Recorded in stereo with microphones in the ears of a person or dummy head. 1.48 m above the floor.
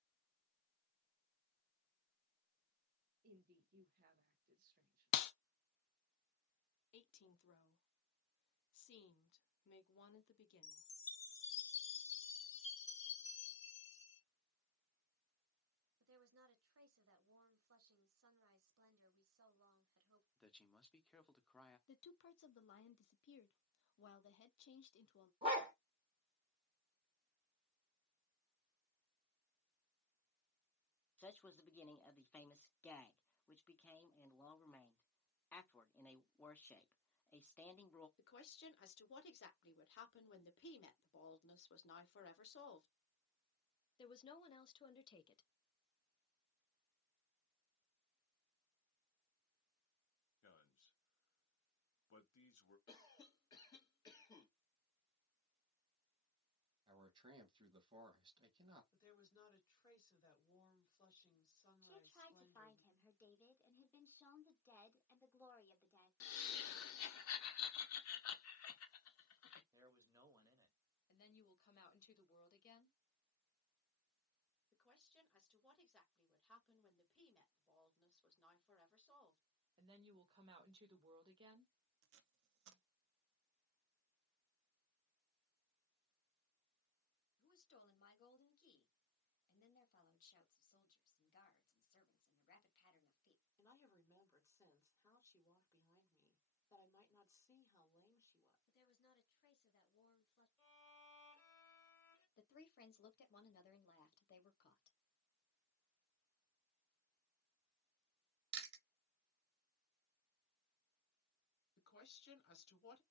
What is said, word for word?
Indeed, you have acted strangely. eighteenth row. Seamed. Make one at the beginning. But there was not a trace of that warm, flushing sunrise splendor we so long had hoped. That she must be careful to cry out. The two parts of the lion disappeared, while the head changed into a... Such was the beginning of the famous gag, which became and long remained, afterward in a worse shape, a standing rule. The question as to what exactly would happen when the pea met the baldness was now forever solved. There was no one else to undertake it. Guns. But these were... Our tramp through the forest, I cannot... But there was not a trace of that warm, flushing sunrise splendor. She had tried to find him, her David, and had been shown the dead and the glory of the dead. There was no one in it. And then you will come out into the world again? The question as to what exactly would happen when the pea met the baldness was now forever solved. And then you will come out into the world again? Who has stolen my golden key? And then there followed shouts of soldiers and guards and servants and the rapid pattern of feet. And I have remembered since how she walked behind me, that I might not see how lame she was. But there was not a trace of that warm flush. The three friends looked at one another and laughed. They were caught. The question as to what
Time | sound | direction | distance
3.2 | a woman speaking | 50° right (ahead or behind) | 0.7 m
5.1 | a clap | 55° left (ahead or behind) | 0.5 m
6.9 | a woman speaking | 60° left (ahead or behind) | 0.8 m
10.6 | a chime | 35° left (ahead or behind) | 2.5 m
16.0 | a woman speaking | 75° right (ahead or behind) | 1.1 m
20.4 | a man speaking | 10° left (ahead or behind) | 0.8 m
21.9 | a woman speaking | 65° left (ahead or behind) | 0.7 m
25.4 | a dog barking | 35° right (ahead or behind) | 1.4 m
31.2 | a man speaking | 15° left (ahead or behind) | 0.7 m
38.2 | a woman speaking | 60° left (ahead or behind) | 1.1 m
44.0 | a woman speaking | 25° left (ahead or behind) | 0.7 m
50.4 | a man speaking | 70° left (ahead or behind) | 0.9 m
52.9 | a cough | 15° left (ahead or behind) | 1.8 m
56.9 | a man speaking | 30° right (ahead or behind) | 1.4 m
58.9 | a woman speaking | 20° left (ahead or behind) | 2.5 m
61.8 | a woman speaking | 10° left (ahead or behind) | 1.9 m
66.2 | laughter | 85° left | 0.7 m
69.7 | a man speaking | 10° right (ahead or behind) | 0.9 m
71.1 | a woman speaking | 50° left (ahead or behind) | 1.7 m
74.7 | a woman speaking | centre (ahead or behind) | 1.9 m
79.8 | a woman speaking | 20° right (ahead or behind) | 0.5 m
82.0 | tape being pulled | 65° right (ahead or behind) | 0.6 m
87.4 | a woman speaking | 50° left (ahead or behind) | 2.0 m
93.6 | a woman speaking | 10° left (ahead or behind) | 2.0 m
98.7 | a woman speaking | 55° left (ahead or behind) | 2.0 m
100.6 | a violin | 10° left (ahead or behind) | 2.5 m
102.4 | a woman speaking | 55° left (ahead or behind) | 1.6 m
108.5 | chewing | 70° right (ahead or behind) | 1.3 m
111.8 | a woman speaking | 55° left (ahead or behind) | 1.6 m